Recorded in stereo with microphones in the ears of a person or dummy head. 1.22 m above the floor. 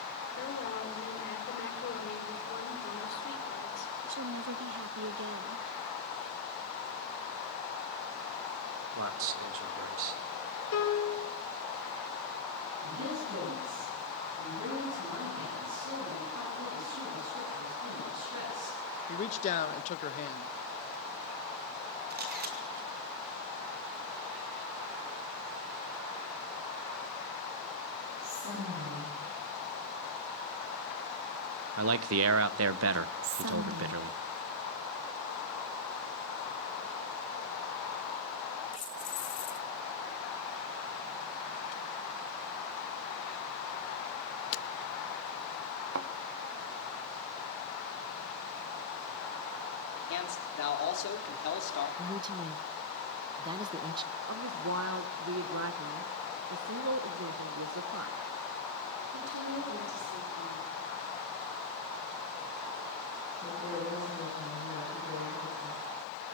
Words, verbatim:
Hello, we have the macaroni with one pound of sweetbreads. She'll never be happy again. Let's enter Grace. Yes, Grace. The words in my hands so very helpful as soon as with no stress. He reached down and took her hand. I like the air out there better, he told her bitterly. Canst thou also compel a star? Me too. That is the ancient. On this wild, weird rifle, the single example will suffice. I don't know what to say. There was no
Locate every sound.
0.4 s a woman speaking: 55° left (ahead or behind), 3.5 m
4.0 s a woman speaking: 60° right (ahead or behind), 1.0 m
8.9 s a man speaking: 75° right (ahead or behind), 1.6 m
10.7 s a piano: 85° left, 5.5 m
12.8 s a man speaking: 85° right, 9.5 m
19.1 s a man speaking: 40° left (ahead or behind), 1.1 m
22.1 s a camera shutter: 45° right (ahead or behind), 1.6 m
28.2 s a woman speaking: 45° right (ahead or behind), 6 m
31.8 s a man speaking: 70° right (ahead or behind), 0.6 m
33.2 s a woman speaking: 70° right (ahead or behind), 1.4 m
38.7 s keys jangling: 40° left (ahead or behind), 0.8 m
44.5 s a camera shutter: 45° left (ahead or behind), 0.6 m
46.0 s a thud: 55° right (ahead or behind), 0.8 m
50.1 s a man speaking: 70° left (ahead or behind), 4 m
52.0 s a man speaking: 25° right (ahead or behind), 1.0 m
54.3 s a woman speaking: 65° right (ahead or behind), 0.9 m
59.1 s a woman speaking: 75° right (ahead or behind), 4 m
63.4 s a woman speaking: 35° right (ahead or behind), 9.5 m